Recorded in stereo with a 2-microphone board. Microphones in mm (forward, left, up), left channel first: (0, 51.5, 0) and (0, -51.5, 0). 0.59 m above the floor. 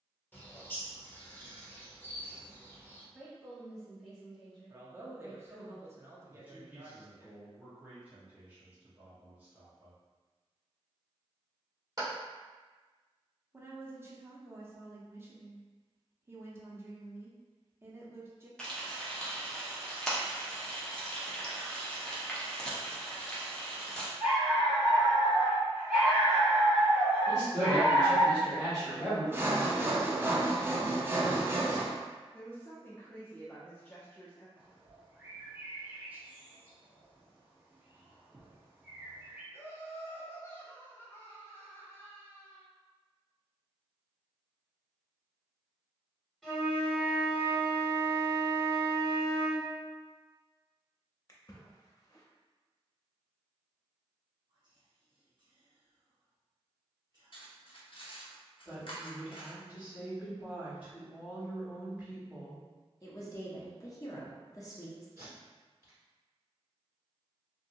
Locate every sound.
0.3 s a bird: 20° left (ahead or behind), 0.8 m
3.1 s a woman speaking: centre (ahead or behind), 1.9 m
4.7 s a man speaking: 25° right (ahead or behind), 0.7 m
6.3 s a man speaking: 15° right (ahead or behind), 0.8 m
12.0 s a clap: 40° right (ahead or behind), 1.3 m
13.5 s a woman speaking: 25° right (ahead or behind), 0.6 m
18.6 s frying: 10° left (ahead or behind), 0.7 m
24.2 s a dog barking: 10° right (ahead or behind), 1.2 m
27.3 s a man speaking: 10° right (ahead or behind), 1.8 m
29.3 s sawing: 20° right (ahead or behind), 0.6 m
32.3 s a woman speaking: 20° left (ahead or behind), 0.8 m
34.6 s a bird: 15° right (ahead or behind), 0.8 m
39.5 s laughter: 20° left (ahead or behind), 0.7 m
46.4 s a flute: centre (ahead or behind), 1.8 m
51.3 s a splash: 35° left (ahead or behind), 0.5 m
54.5 s whispering: 45° right (ahead or behind), 1.6 m
57.3 s cutlery clinking: 55° left (ahead or behind), 0.7 m
58.6 s a woman speaking: 15° right (ahead or behind), 1.9 m
63.0 s a woman speaking: 35° left (ahead or behind), 0.7 m
65.2 s tape being pulled: 25° right (ahead or behind), 1.6 m